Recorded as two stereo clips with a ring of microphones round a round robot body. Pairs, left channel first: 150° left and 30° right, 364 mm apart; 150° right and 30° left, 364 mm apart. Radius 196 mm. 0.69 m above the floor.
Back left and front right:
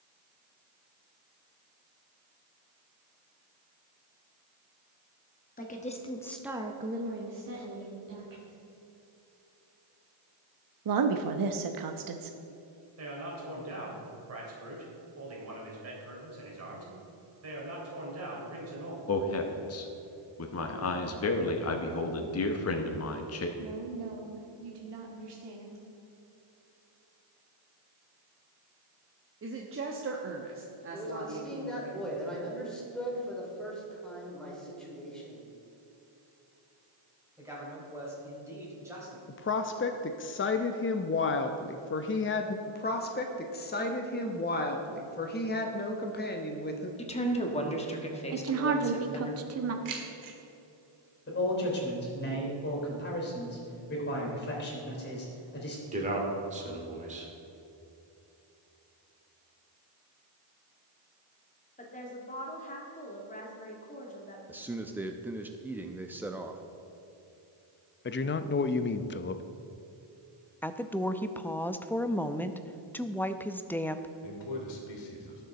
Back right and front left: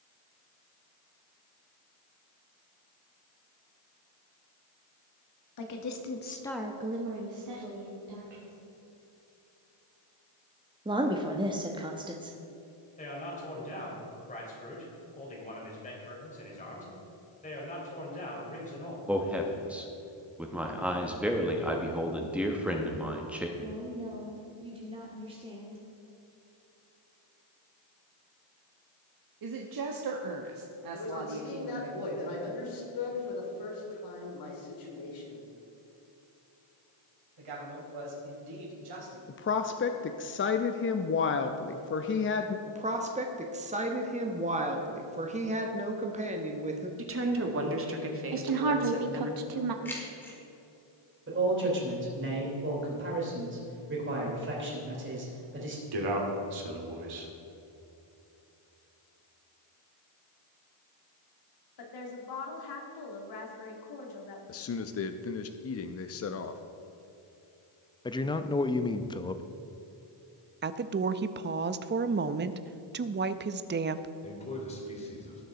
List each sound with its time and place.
5.6 s a woman speaking: 145° right, 1.8 m; by 8.5 s 25° left, 3 m
10.8 s a woman speaking: 45° right, 0.7 m
13.0 s a man speaking: 80° right, 3.5 m
19.1 s a man speaking: 115° left, 1.0 m
23.6 s a woman speaking: 45° right, 1.5 m
29.4 s a woman speaking: 20° left, 1.0 m
30.9 s a man speaking: 120° right, 3 m
37.4 s a man speaking: 55° left, 4 m
39.3 s a woman speaking: straight behind, 0.6 m
42.7 s a woman speaking: 95° left, 1.1 m
47.0 s a woman speaking: 80° left, 1.6 m
48.3 s a woman speaking: 15° left, 1.0 m
49.9 s keys jangling: 65° right, 1.7 m
51.3 s a man speaking: 90° left, 3.5 m
55.9 s a man speaking: 40° left, 2.5 m
61.8 s a woman speaking: 140° right, 2 m
64.5 s a man speaking: 115° right, 0.6 m
68.0 s a man speaking: 145° left, 0.6 m
70.6 s a woman speaking: 70° left, 0.5 m
74.2 s a man speaking: 140° left, 2.5 m